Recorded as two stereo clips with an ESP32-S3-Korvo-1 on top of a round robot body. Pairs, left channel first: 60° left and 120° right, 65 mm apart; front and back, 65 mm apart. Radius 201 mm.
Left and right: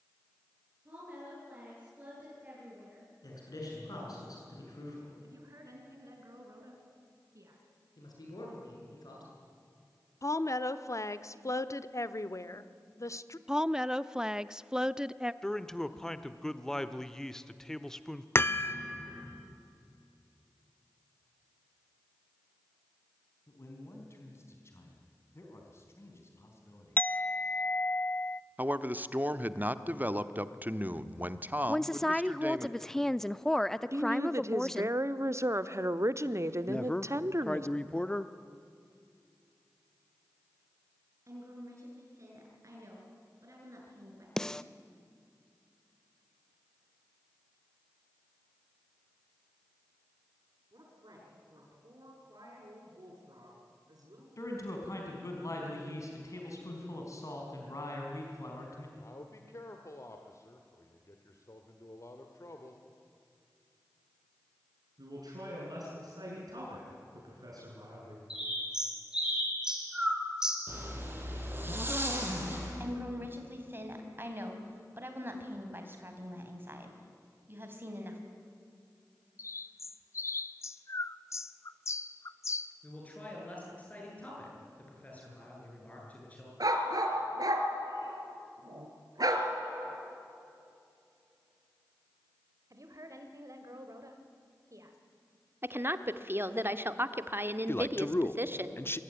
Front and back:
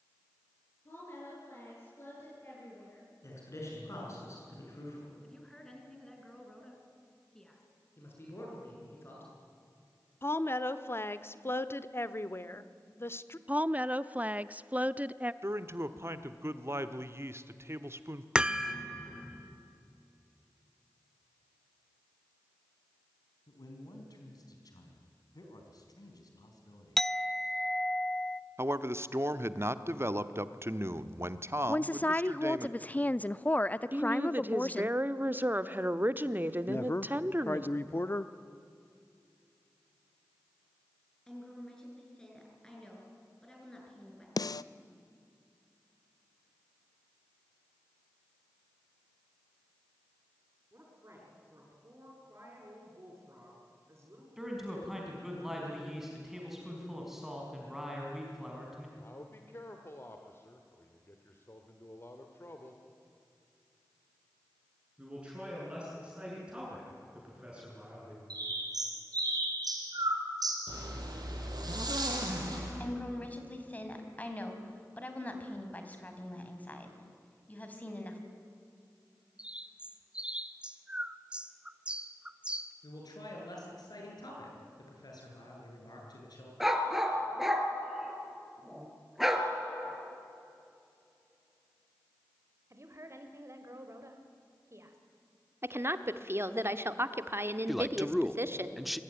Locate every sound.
0.8 s a woman speaking: 50° right, 9.5 m
3.2 s a man speaking: 40° left, 8 m
5.2 s a woman speaking: 80° right, 5 m
8.0 s a man speaking: 55° left, 9 m
10.2 s a woman speaking: 40° left, 1.3 m
13.5 s a woman speaking: straight behind, 0.9 m
15.4 s a man speaking: 140° left, 1.3 m
18.4 s hammering: 105° left, 1.4 m
23.5 s a man speaking: 15° left, 4 m
27.0 s a clink: 75° left, 0.7 m
28.6 s a man speaking: 165° right, 1.3 m
31.7 s a woman speaking: 15° right, 0.9 m
33.9 s a woman speaking: 130° right, 1.2 m
36.7 s a man speaking: straight ahead, 1.0 m
41.3 s a woman speaking: 80° right, 8.5 m
44.4 s a snare drum: 20° right, 0.6 m
50.7 s a woman speaking: 135° right, 8 m
54.4 s a man speaking: 95° left, 4.5 m
59.0 s a man speaking: 40° left, 2.5 m
65.0 s a man speaking: 105° right, 8 m
68.3 s a bird: 160° left, 4.5 m
70.7 s a zipper: 175° right, 4.5 m
72.8 s a woman speaking: 65° right, 4 m
79.4 s a bird: 105° left, 0.6 m
82.8 s a man speaking: 5° right, 8.5 m
86.6 s a dog barking: 95° right, 3.5 m
92.7 s a woman speaking: 140° right, 2.5 m
95.6 s a woman speaking: 150° right, 1.6 m
97.7 s a man speaking: 90° left, 1.4 m